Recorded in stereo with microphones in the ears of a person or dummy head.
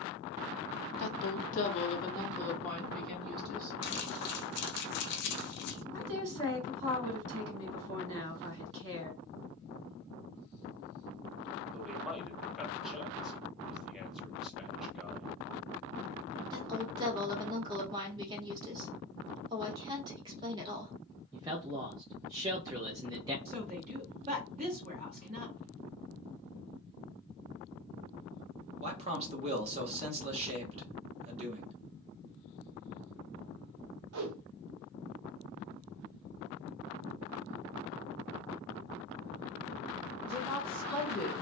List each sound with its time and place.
1.0 s a woman speaking: 70° left (ahead or behind), 0.6 m; by 3.7 s centre (ahead or behind), 1.4 m
3.8 s crumpling: 60° left (ahead or behind), 0.6 m
5.9 s a woman speaking: 65° right (ahead or behind), 1.6 m
11.7 s a man speaking: centre (ahead or behind), 0.8 m
16.5 s a woman speaking: 25° right (ahead or behind), 1.0 m
21.3 s a man speaking: 20° right (ahead or behind), 0.5 m
23.4 s a woman speaking: 35° right (ahead or behind), 0.9 m
28.8 s a man speaking: 30° right (ahead or behind), 1.0 m
34.1 s a whoosh: 80° right, 0.5 m
40.2 s a woman speaking: 5° left (ahead or behind), 0.6 m